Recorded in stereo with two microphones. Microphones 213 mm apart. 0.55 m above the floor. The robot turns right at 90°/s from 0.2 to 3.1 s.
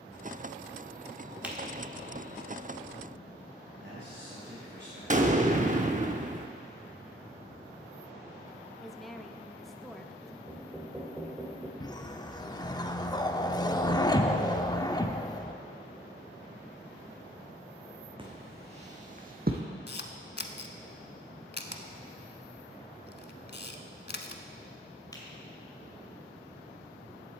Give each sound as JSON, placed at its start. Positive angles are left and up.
{"t": 1.4, "sound": "a finger snap", "side_deg": -10, "distance_m": 1.4}
{"t": 3.8, "sound": "a man speaking", "side_deg": -50, "distance_m": 3.0}
{"t": 5.1, "sound": "an explosion", "side_deg": -35, "distance_m": 0.7}
{"t": 8.8, "sound": "a woman speaking", "side_deg": 0, "distance_m": 0.7}
{"t": 10.5, "sound": "knocking", "side_deg": -10, "distance_m": 1.4}
{"t": 11.8, "sound": "a whoosh", "side_deg": 20, "distance_m": 0.6}
{"t": 18.2, "sound": "footsteps", "side_deg": -25, "distance_m": 1.9}
{"t": 19.9, "sound": "a camera shutter", "side_deg": 50, "distance_m": 0.8}
{"t": 25.1, "sound": "a finger snap", "side_deg": 15, "distance_m": 2.0}